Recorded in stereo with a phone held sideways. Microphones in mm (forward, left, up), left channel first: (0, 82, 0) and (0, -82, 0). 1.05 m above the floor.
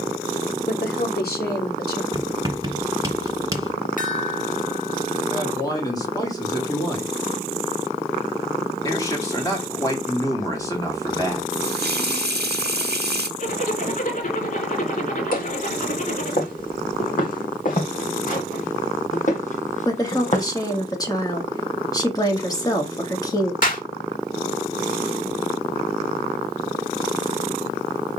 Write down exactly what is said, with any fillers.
with the healthy shame of the chicken. Have wine and spices if you like. Airships are not quite numerous enough for that. With the healthy shame of the child, she blamed herself for her keen...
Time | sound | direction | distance
0.7 | a woman speaking | 70° left (ahead or behind) | 3 m
2.1 | writing | 20° right (ahead or behind) | 1.7 m
4.0 | a chime | 55° left (ahead or behind) | 1.8 m
5.3 | a man speaking | 20° left (ahead or behind) | 3 m
8.8 | a man speaking | 20° left (ahead or behind) | 3 m
11.5 | a running tap | 75° right (ahead or behind) | 1.2 m
13.4 | a zipper | 55° left (ahead or behind) | 3 m
15.3 | footsteps | 60° left (ahead or behind) | 4.5 m
19.9 | a woman speaking | 20° left (ahead or behind) | 2 m
23.6 | a clap | 55° left (ahead or behind) | 2 m